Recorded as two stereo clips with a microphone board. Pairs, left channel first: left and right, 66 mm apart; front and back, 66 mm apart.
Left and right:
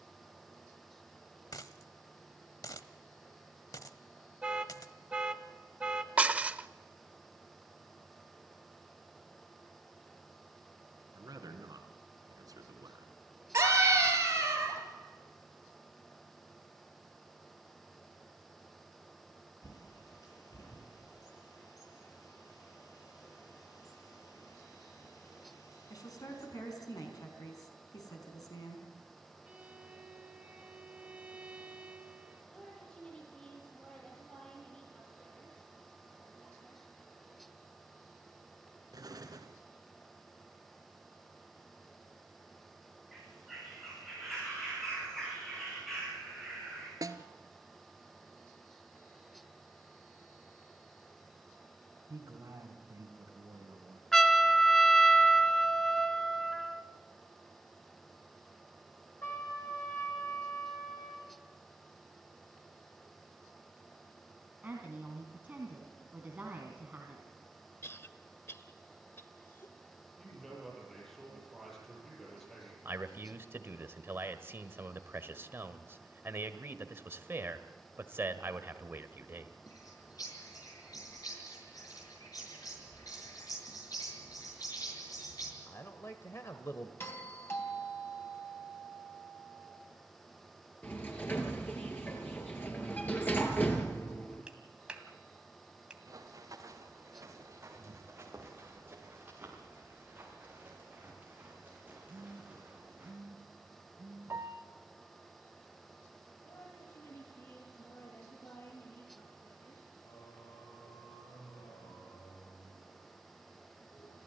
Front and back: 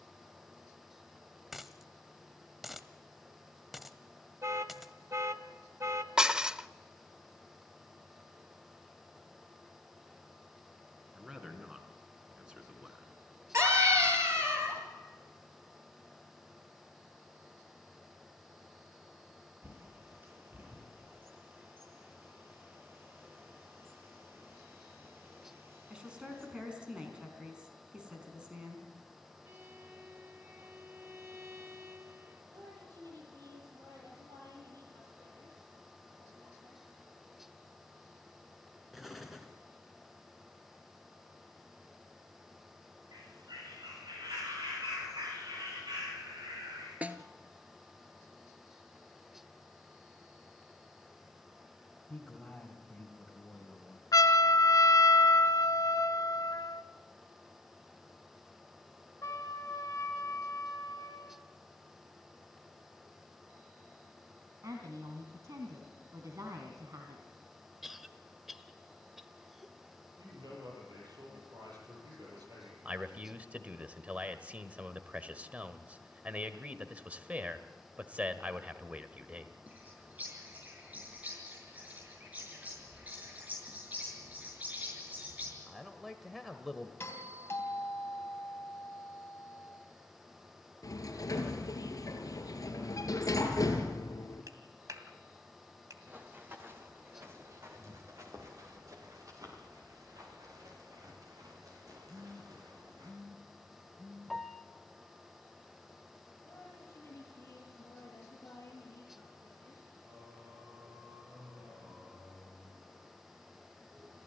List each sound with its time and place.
1.5 s a dropped coin: 90° left, 0.9 m
4.4 s an alarm: 160° right, 1.2 m
6.2 s dishes clattering: 120° right, 0.5 m
11.1 s a man speaking: 105° right, 3.5 m
13.5 s a scream: 140° right, 6.5 m
19.6 s a bird: 120° left, 8 m
25.9 s a woman speaking: 105° left, 4.5 m
29.4 s a violin: 150° right, 1.4 m
32.5 s a woman speaking: 170° left, 10 m
38.9 s an explosion: 95° right, 2 m
43.1 s a bird: straight behind, 8.5 m
47.0 s a snare drum: 115° right, 1.2 m
52.1 s a man speaking: 80° right, 2.5 m
54.1 s a trumpet: 5° left, 1.2 m
59.2 s a trumpet: 40° left, 3.5 m
64.6 s a woman speaking: 155° right, 2.5 m
67.8 s a cough: 90° left, 1.3 m
70.2 s a man speaking: 175° left, 9.5 m
72.8 s a man speaking: 125° right, 1.4 m
79.7 s a bird: 115° left, 6.5 m
85.7 s a man speaking: 90° left, 1.2 m
87.0 s a doorbell: 40° left, 3.5 m
90.8 s a sliding door: 25° left, 3 m
94.5 s a clap: 165° right, 2.5 m
96.1 s running footsteps: 120° right, 3.5 m; by 103.1 s 160° right, 10 m
102.1 s a phone buzzing: 110° right, 1.2 m
104.3 s a piano: 90° right, 1.1 m
106.5 s a woman speaking: 55° left, 7 m
110.0 s singing: 120° left, 7 m